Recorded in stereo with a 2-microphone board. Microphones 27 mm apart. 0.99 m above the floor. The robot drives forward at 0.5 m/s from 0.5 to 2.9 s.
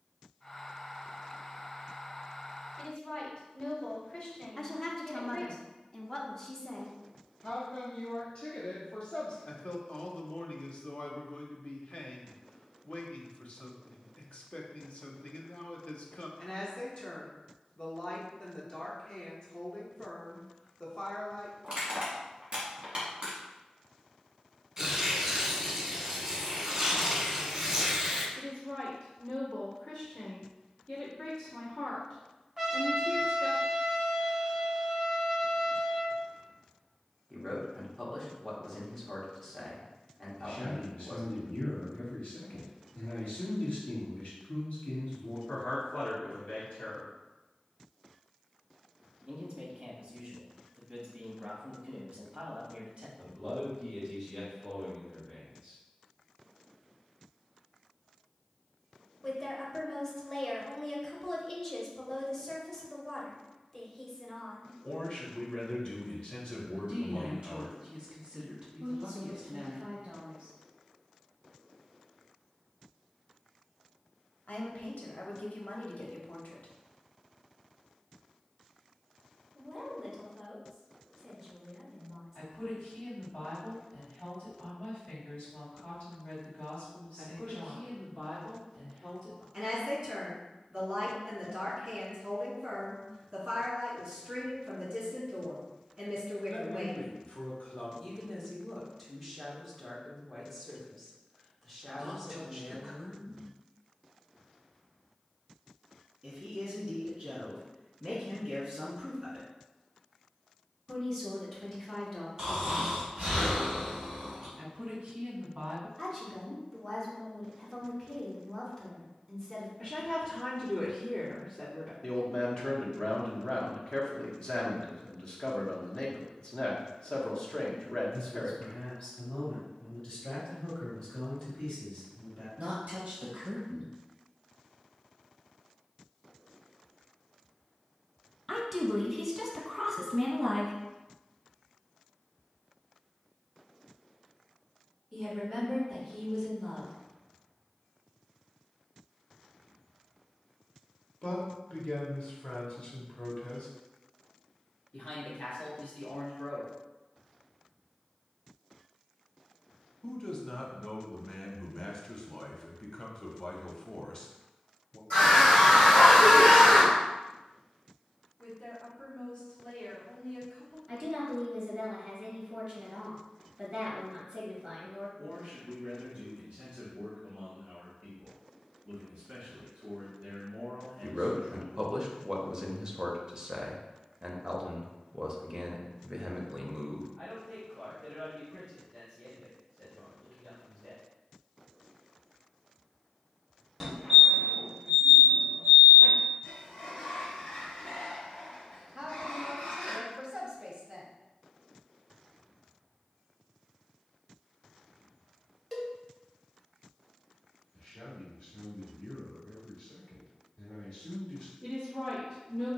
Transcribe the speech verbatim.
It is right, noble, Christian. I shall have to tell Mother. And what will she say? How come you aren't ticketed for substance? I felt all the morning as though I were going to be hanged, waiting for something, expecting something, and now it has come. And as they turn, the light and the dark hands holding firm, the firelight. It is right, noble, Christian, yet it breaks my heart, and the tears fell. He wrote and published what was in his heart to say, and Shining sounded nearer every second, and I soon distinguished Pruneskin's voice. Her heart fluttered with a vague terror. Indians made camp as usual, the goods being brought from the canoes and piled up near the tent. The blood of deities yet flowing in their veins. With their uppermost layer only a couple of inches below the surface of the water, they hasten on. Or should we rather do intensive work among our... He is considered to be the luckiest man. Five dollars. I am a painter. I would give you money to get your portrait. Well, little folks, said Julia in Boston. I put a key in the Bible and held it on my fingers while Cotton read the Gospel of Saint John. I put a key in the Bible and held it. And as they turned, the light and the dark hands holding firm, the firelight was streaming from the distant door, and Mister Wicker waited for a club. Even as he looked, two shadows darkened the white surface. The shadows of a man. If he is indeed a Jove, make him give some proof of it. Pony sold at twenty-five dollars. I put a key in the Bible. Achigan, the wise woman would have only pitied and loved her, instead of... I shan't have time to do it here, said Rebecca. The old man turned it round and round, carefully examined it, and discovered on the nape of its neck several strange red This was perhaps the moment when the distracted hooker was going to pieces and would not touch the curtain. I do believe he's just the crossest man alive. He had remembered that he was in love. But, began Miss Frances in protest. Behind the castle is the Orange Grove. Who does not know the man who masters life and becomes a vital force? With their uppermost layer, only a couple... I do not believe Isabella has any fortune at all, but that will not signify nor... Or should we rather do intensive work among our people, looking especially toward their moral... He wrote and published what was in his heart to say, and Elton was again vehemently moved. I don't think, Clark, that it ought to be printed. That's the end of it, said Ron, looking up from his desk. How can you work for subspace then? The shouting sounded nearer every second, and I soon just... It is right. No.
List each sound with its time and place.
2.8 s a woman speaking: 35° left (ahead or behind), 0.7 m; by 5.6 s 40° left (ahead or behind), 0.7 m
4.6 s a woman speaking: 20° left (ahead or behind), 0.6 m
7.4 s a woman speaking: 45° left (ahead or behind), 0.6 m
9.4 s a man speaking: 50° left (ahead or behind), 0.5 m
16.4 s a woman speaking: 35° left (ahead or behind), 0.7 m
21.6 s crushing: 40° right (ahead or behind), 1.2 m
24.8 s tearing paper: 15° right (ahead or behind), 0.8 m
28.4 s a woman speaking: 30° left (ahead or behind), 1.5 m
32.6 s a trumpet: 20° right (ahead or behind), 0.5 m
37.3 s a man speaking: 10° left (ahead or behind), 1.0 m
40.4 s a man speaking: 60° left (ahead or behind), 1.4 m
45.5 s a man speaking: 60° left (ahead or behind), 1.5 m
49.2 s a man speaking: 40° right (ahead or behind), 0.9 m
53.2 s a man speaking: 15° right (ahead or behind), 1.3 m
59.2 s a woman speaking: 15° left (ahead or behind), 0.7 m
64.8 s a man speaking: 40° left (ahead or behind), 0.8 m
66.8 s a woman speaking: 35° right (ahead or behind), 1.4 m
68.8 s a woman speaking: 55° right (ahead or behind), 0.6 m
74.5 s a woman speaking: 75° left (ahead or behind), 0.7 m
79.5 s a woman speaking: 5° right (ahead or behind), 1.2 m
82.3 s a woman speaking: 55° left (ahead or behind), 1.7 m
87.2 s a woman speaking: 20° left (ahead or behind), 1.7 m
89.5 s a woman speaking: 40° right (ahead or behind), 1.6 m
96.5 s a man speaking: 55° left (ahead or behind), 1.0 m
98.0 s a woman speaking: 5° left (ahead or behind), 1.0 m
102.0 s a woman speaking: 5° right (ahead or behind), 1.0 m
106.2 s a man speaking: 35° right (ahead or behind), 1.7 m
110.9 s a woman speaking: 5° left (ahead or behind), 1.3 m
112.4 s snoring: 20° right (ahead or behind), 1.7 m
114.6 s a woman speaking: 45° right (ahead or behind), 0.7 m
116.0 s a woman speaking: 10° left (ahead or behind), 1.1 m
119.8 s a woman speaking: 30° left (ahead or behind), 1.6 m
122.0 s a man speaking: 35° left (ahead or behind), 0.8 m
128.1 s a man speaking: 35° left (ahead or behind), 1.8 m
132.6 s a woman speaking: 45° right (ahead or behind), 0.6 m
138.5 s a woman speaking: centre (ahead or behind), 0.8 m
145.1 s a woman speaking: 5° right (ahead or behind), 1.7 m
151.2 s a man speaking: 50° left (ahead or behind), 0.9 m
154.9 s a man speaking: 80° left, 1.0 m
160.0 s a man speaking: 30° left (ahead or behind), 0.6 m
165.1 s a scream: 45° left (ahead or behind), 1.7 m
168.4 s a woman speaking: 35° left (ahead or behind), 1.6 m
170.9 s a woman speaking: 30° right (ahead or behind), 1.2 m
175.2 s a man speaking: 30° right (ahead or behind), 1.1 m
181.0 s a man speaking: 25° right (ahead or behind), 0.5 m
187.2 s a man speaking: centre (ahead or behind), 1.1 m
193.8 s a fire alarm: centre (ahead or behind), 1.4 m
196.4 s a sliding door: 60° left (ahead or behind), 1.6 m
198.9 s a woman speaking: 30° right (ahead or behind), 0.7 m
205.7 s a cowbell: 5° left (ahead or behind), 0.6 m
207.7 s a man speaking: 45° left (ahead or behind), 1.6 m
211.6 s a woman speaking: 10° right (ahead or behind), 1.9 m